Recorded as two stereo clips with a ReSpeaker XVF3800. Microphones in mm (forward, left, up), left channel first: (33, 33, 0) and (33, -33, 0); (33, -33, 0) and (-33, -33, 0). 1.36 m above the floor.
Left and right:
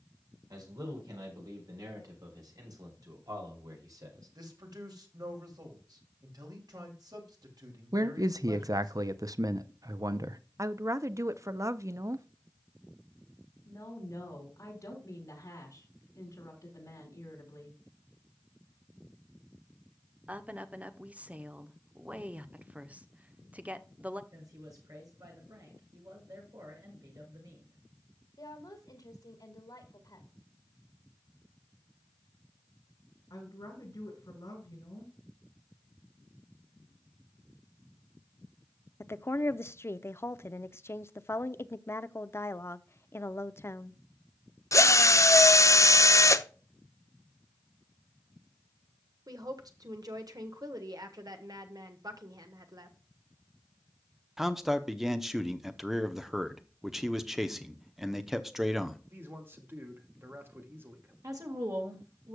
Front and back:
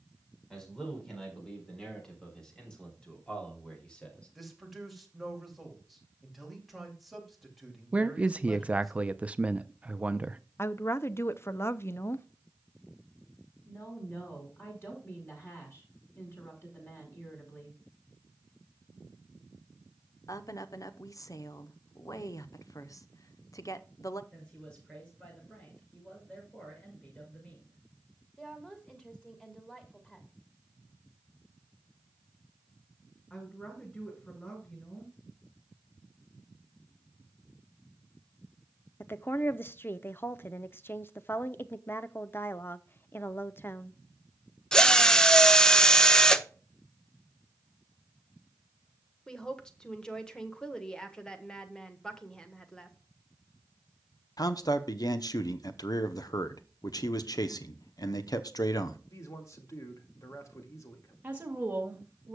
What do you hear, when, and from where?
0.5 s a man speaking: 80° right, 4.5 m; by 4.3 s 70° right, 2.5 m
4.3 s a man speaking: 90° right, 2.5 m
7.9 s a man speaking: 110° right, 0.5 m
10.6 s a woman speaking: 50° right, 0.5 m
13.7 s a woman speaking: 50° left, 5 m
20.3 s a woman speaking: 25° right, 0.7 m
24.3 s a man speaking: 75° right, 6 m
28.4 s a woman speaking: 75° left, 2.5 m
33.3 s a woman speaking: 75° left, 5 m
39.0 s a woman speaking: 45° left, 0.5 m
44.7 s a drill: 75° left, 0.6 m
49.3 s a woman speaking: 80° right, 1.3 m
54.4 s a man speaking: 5° right, 0.7 m
59.1 s a man speaking: 35° right, 1.9 m
61.2 s a woman speaking: 115° right, 1.9 m